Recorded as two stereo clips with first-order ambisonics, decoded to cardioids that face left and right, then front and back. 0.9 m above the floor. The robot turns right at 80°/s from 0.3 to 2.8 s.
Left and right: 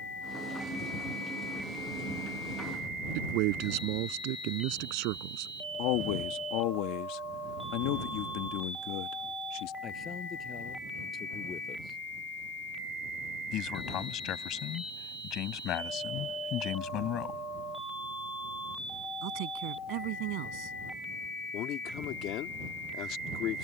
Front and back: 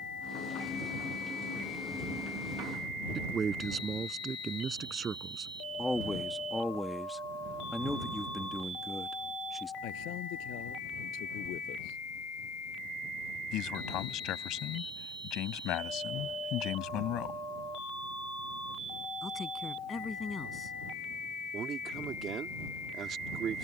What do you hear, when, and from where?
3.1 s a man speaking: 110° right
5.8 s a man speaking: 85° left
9.8 s a man speaking: 30° left
13.5 s a man speaking: 45° left
19.2 s a man speaking: 75° right
21.5 s a man speaking: 125° left